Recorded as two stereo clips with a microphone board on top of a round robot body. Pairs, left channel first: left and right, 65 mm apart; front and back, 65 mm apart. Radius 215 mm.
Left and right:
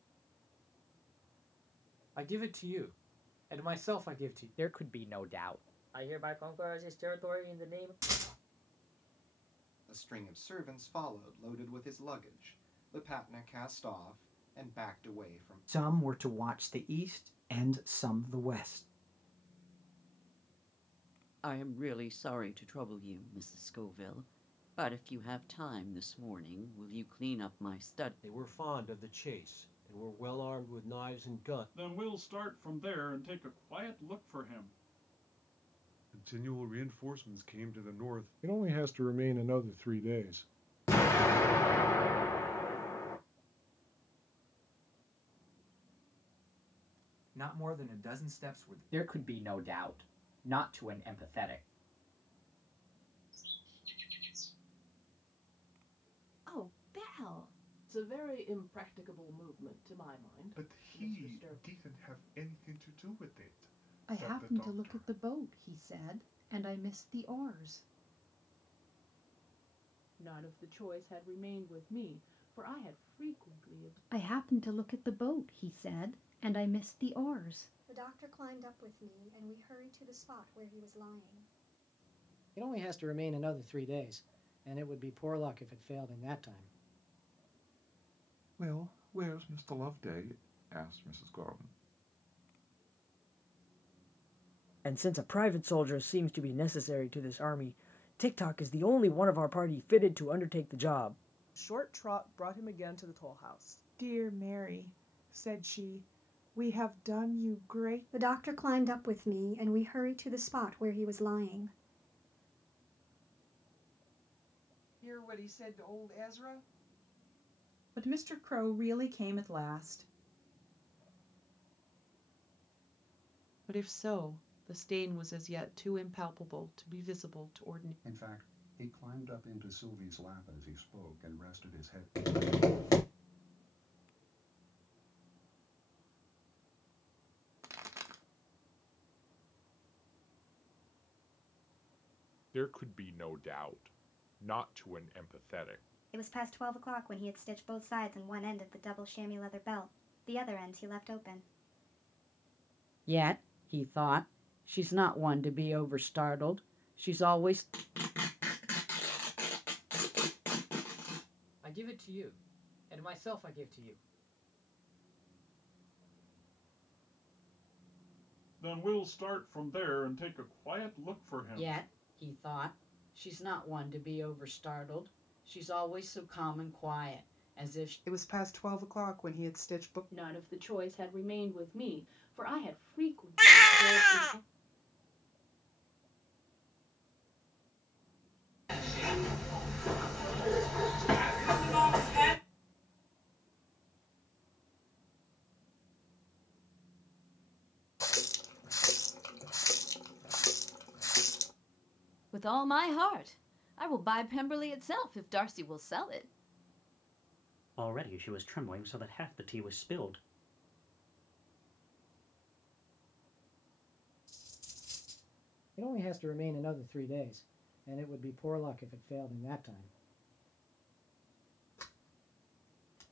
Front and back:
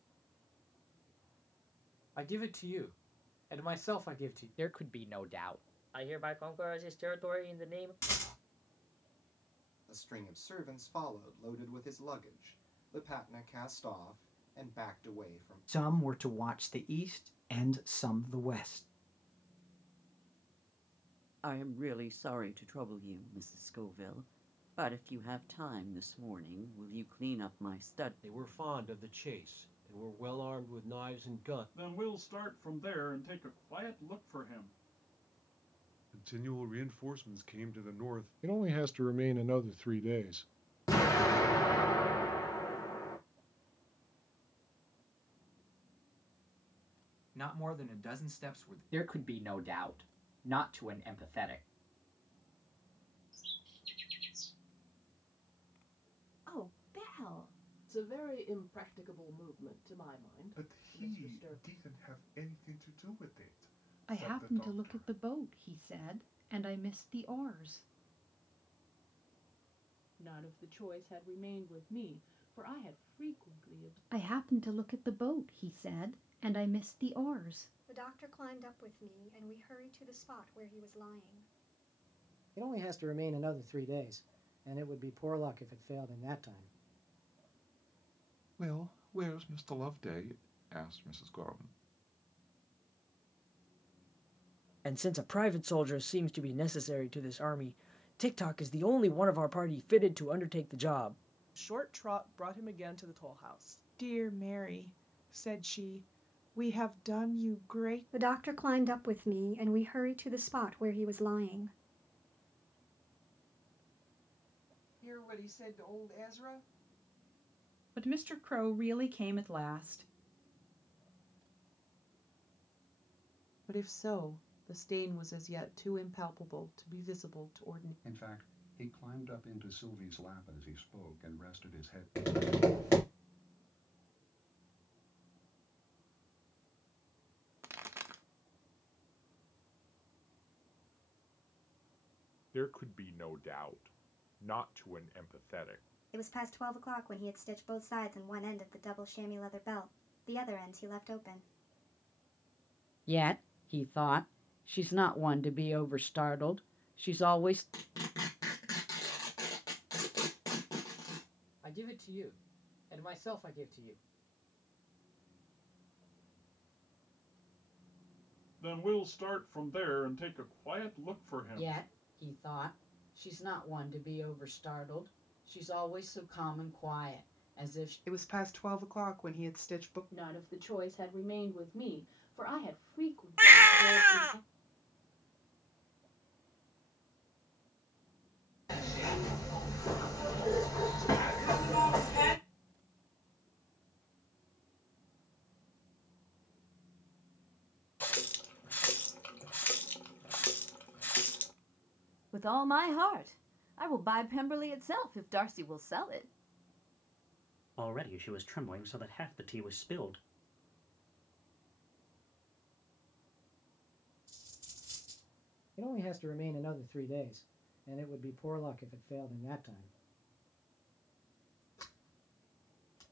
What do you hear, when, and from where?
2.2 s a man speaking: 45° right, 0.9 m
4.6 s a man speaking: 60° left, 0.5 m
5.9 s a man speaking: 105° right, 0.9 m
8.0 s a rattle: 45° right, 1.0 m
9.9 s a man speaking: 25° left, 1.6 m
15.7 s a man speaking: 55° right, 0.7 m
21.4 s a woman speaking: 155° left, 0.6 m
28.2 s a man speaking: 130° left, 0.8 m
31.8 s a man speaking: 10° right, 1.8 m
36.1 s a man speaking: 125° right, 0.8 m
38.4 s a man speaking: 115° right, 0.6 m
40.9 s an explosion: 40° left, 0.8 m
47.4 s a man speaking: 80° right, 1.5 m
48.9 s a man speaking: 125° right, 1.3 m
53.3 s a bird: 85° right, 1.3 m
56.5 s a woman speaking: 5° right, 1.2 m
57.9 s a woman speaking: 25° left, 1.3 m
60.6 s a man speaking: 20° left, 1.3 m
64.1 s a woman speaking: 115° right, 1.0 m
70.2 s a woman speaking: 60° left, 1.5 m
74.1 s a woman speaking: 135° left, 0.6 m
77.9 s a woman speaking: 75° right, 1.2 m
82.6 s a man speaking: 170° right, 0.8 m
88.6 s a man speaking: 105° right, 0.9 m
94.8 s a man speaking: 75° left, 0.5 m
101.6 s a woman speaking: 95° left, 0.6 m
104.0 s a woman speaking: 85° right, 0.8 m
108.1 s a woman speaking: 125° right, 0.8 m
115.0 s a woman speaking: 50° left, 2 m
118.0 s a woman speaking: 115° right, 1.0 m
123.7 s a woman speaking: 10° right, 0.8 m
128.0 s a man speaking: 65° right, 1.3 m
132.2 s tapping: 60° left, 0.9 m
137.6 s a pop: 130° right, 0.6 m
142.5 s a man speaking: 15° left, 0.6 m
146.1 s a woman speaking: 25° left, 1.3 m
153.1 s a woman speaking: 50° right, 0.5 m
157.7 s tearing paper: 35° left, 1.0 m
161.6 s a man speaking: 10° right, 1.5 m
168.6 s a man speaking: 50° left, 1.8 m
171.6 s a woman speaking: 10° left, 2 m
178.1 s a woman speaking: 60° left, 1.0 m
180.1 s a woman speaking: 20° left, 2 m
183.4 s a baby crying: 175° right, 0.7 m
188.7 s a zipper: 5° left, 2 m
198.0 s a running tap: 60° left, 0.5 m
202.3 s a woman speaking: 175° left, 0.7 m
207.8 s a man speaking: 40° left, 1.1 m
214.3 s a dropped coin: 125° left, 0.7 m
215.8 s a man speaking: 45° left, 0.8 m
221.8 s a sliding door: 40° left, 0.7 m